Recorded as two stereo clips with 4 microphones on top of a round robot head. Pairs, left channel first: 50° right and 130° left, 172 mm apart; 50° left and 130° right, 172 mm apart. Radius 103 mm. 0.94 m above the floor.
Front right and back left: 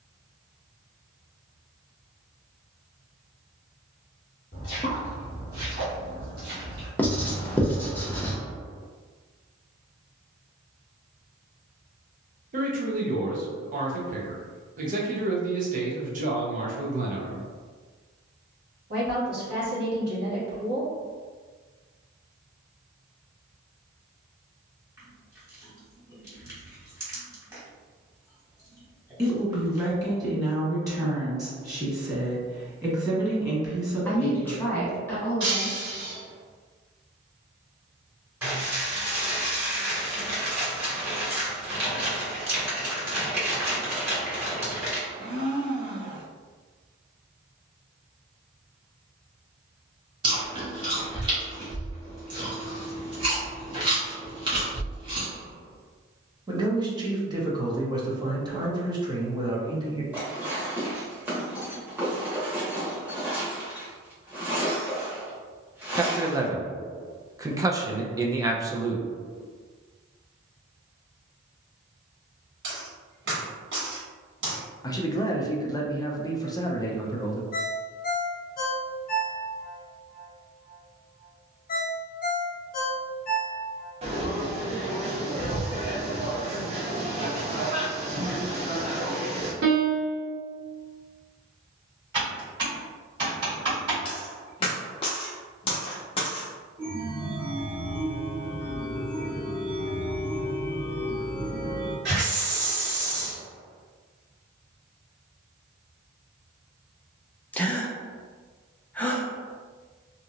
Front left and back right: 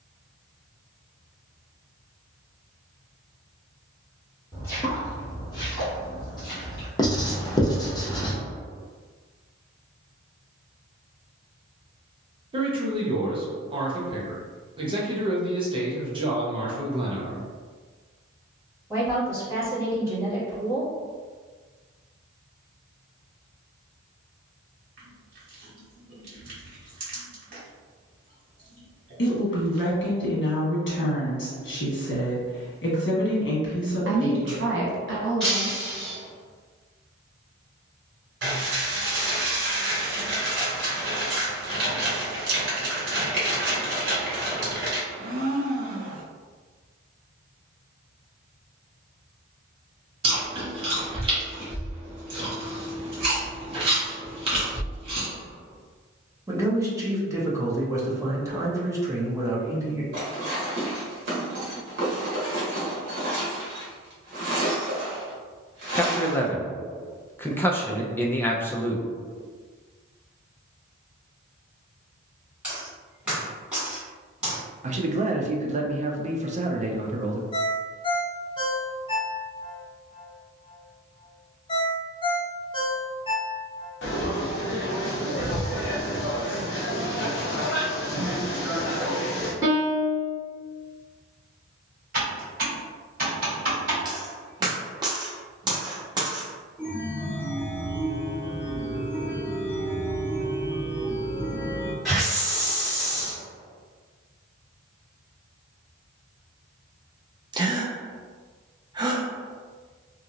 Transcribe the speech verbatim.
Very truly yours, Arthur Pickard, executor of the estate of John Marshwood Glenarm. Why not this fascinating genetic pool? It will be reckoned in our returns, she said, exhibiting a piece of I need to paper. try it. I always. Montgomery's chief difficulty was to find time for his training without interfering. Chapter eleven. Concussion in the Absolute. I should be glad if you could let me have leave for Saturday, Doctor Oldham.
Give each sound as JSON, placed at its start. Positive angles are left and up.
{"t": 4.5, "sound": "footsteps", "azimuth_deg": -20, "distance_m": 1.1}
{"t": 7.0, "sound": "writing", "azimuth_deg": 15, "distance_m": 0.8}
{"t": 12.5, "sound": "a man speaking", "azimuth_deg": 170, "distance_m": 0.9}
{"t": 18.9, "sound": "a woman speaking", "azimuth_deg": 155, "distance_m": 1.8}
{"t": 25.0, "sound": "crushing", "azimuth_deg": -160, "distance_m": 1.9}
{"t": 29.2, "sound": "a woman speaking", "azimuth_deg": 55, "distance_m": 1.3}
{"t": 34.0, "sound": "a woman speaking", "azimuth_deg": -130, "distance_m": 1.2}
{"t": 35.4, "sound": "breaking glass", "azimuth_deg": 140, "distance_m": 1.7}
{"t": 38.4, "sound": "dishes clattering", "azimuth_deg": -155, "distance_m": 1.8}
{"t": 45.1, "sound": "a blender", "azimuth_deg": -170, "distance_m": 1.0}
{"t": 50.2, "sound": "chewing", "azimuth_deg": 180, "distance_m": 0.9}
{"t": 56.5, "sound": "a man speaking", "azimuth_deg": 175, "distance_m": 1.0}
{"t": 60.1, "sound": "dishes clattering", "azimuth_deg": -150, "distance_m": 1.2}
{"t": 66.0, "sound": "a man speaking", "azimuth_deg": 105, "distance_m": 0.5}
{"t": 72.6, "sound": "a dropped coin", "azimuth_deg": 150, "distance_m": 1.8}
{"t": 74.8, "sound": "a man speaking", "azimuth_deg": -110, "distance_m": 0.6}
{"t": 77.5, "sound": "a ringtone", "azimuth_deg": -10, "distance_m": 0.7}
{"t": 84.0, "sound": "frying", "azimuth_deg": 70, "distance_m": 0.8}
{"t": 89.6, "sound": "a piano", "azimuth_deg": 160, "distance_m": 1.3}
{"t": 92.1, "sound": "typing on a keyboard", "azimuth_deg": -165, "distance_m": 1.7}
{"t": 94.0, "sound": "a dropped coin", "azimuth_deg": -80, "distance_m": 0.5}
{"t": 96.8, "sound": "a chime", "azimuth_deg": 150, "distance_m": 1.2}
{"t": 102.0, "sound": "a hiss", "azimuth_deg": 140, "distance_m": 1.9}
{"t": 107.5, "sound": "a gasp", "azimuth_deg": -120, "distance_m": 0.6}